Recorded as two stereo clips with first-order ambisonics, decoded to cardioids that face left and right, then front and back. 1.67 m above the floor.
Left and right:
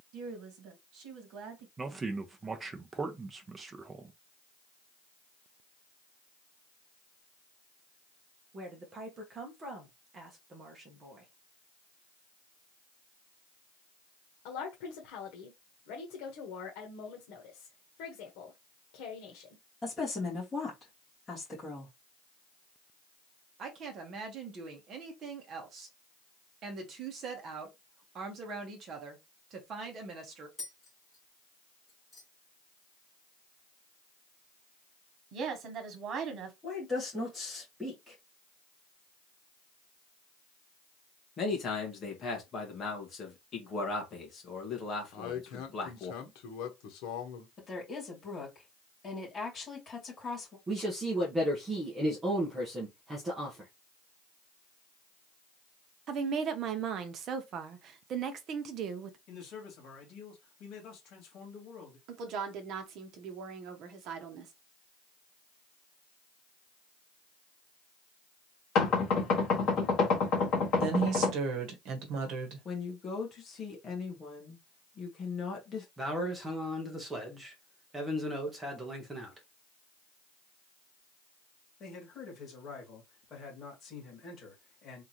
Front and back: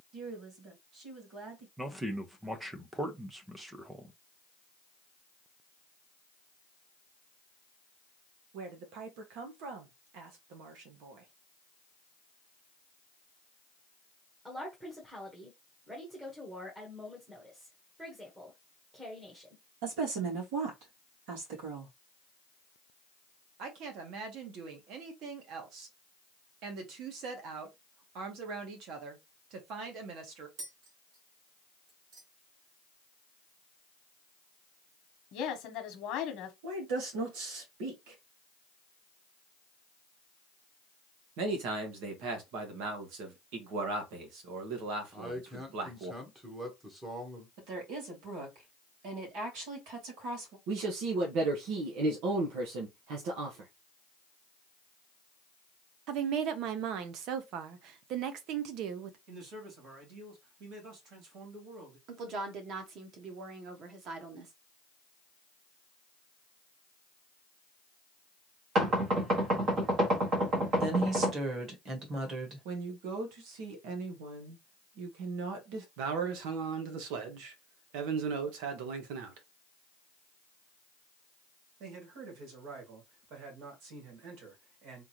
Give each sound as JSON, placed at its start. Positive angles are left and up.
{"t": 0.1, "sound": "a woman speaking", "azimuth_deg": -125, "distance_m": 2.0}
{"t": 1.8, "sound": "a man speaking", "azimuth_deg": -120, "distance_m": 0.6}
{"t": 8.5, "sound": "a woman speaking", "azimuth_deg": -155, "distance_m": 1.4}
{"t": 14.4, "sound": "a woman speaking", "azimuth_deg": 100, "distance_m": 1.4}
{"t": 19.8, "sound": "a woman speaking", "azimuth_deg": 170, "distance_m": 2.5}
{"t": 23.6, "sound": "a woman speaking", "azimuth_deg": -145, "distance_m": 1.5}
{"t": 30.6, "sound": "tapping", "azimuth_deg": 165, "distance_m": 3.0}
{"t": 35.3, "sound": "a woman speaking", "azimuth_deg": -40, "distance_m": 1.1}
{"t": 36.6, "sound": "a woman speaking", "azimuth_deg": 180, "distance_m": 2.5}
{"t": 41.4, "sound": "a man speaking", "azimuth_deg": 155, "distance_m": 1.8}
{"t": 45.1, "sound": "a man speaking", "azimuth_deg": 105, "distance_m": 1.4}
{"t": 47.6, "sound": "a woman speaking", "azimuth_deg": 160, "distance_m": 3.0}
{"t": 50.7, "sound": "a man speaking", "azimuth_deg": -165, "distance_m": 1.1}
{"t": 56.1, "sound": "a woman speaking", "azimuth_deg": -140, "distance_m": 0.8}
{"t": 59.3, "sound": "a man speaking", "azimuth_deg": 140, "distance_m": 2.5}
{"t": 62.1, "sound": "a woman speaking", "azimuth_deg": -130, "distance_m": 1.3}
{"t": 68.8, "sound": "knocking", "azimuth_deg": 135, "distance_m": 1.5}
{"t": 70.8, "sound": "a woman speaking", "azimuth_deg": -125, "distance_m": 1.6}
{"t": 72.7, "sound": "a woman speaking", "azimuth_deg": 160, "distance_m": 1.8}
{"t": 76.0, "sound": "a man speaking", "azimuth_deg": -170, "distance_m": 1.4}
{"t": 81.8, "sound": "a man speaking", "azimuth_deg": 150, "distance_m": 2.5}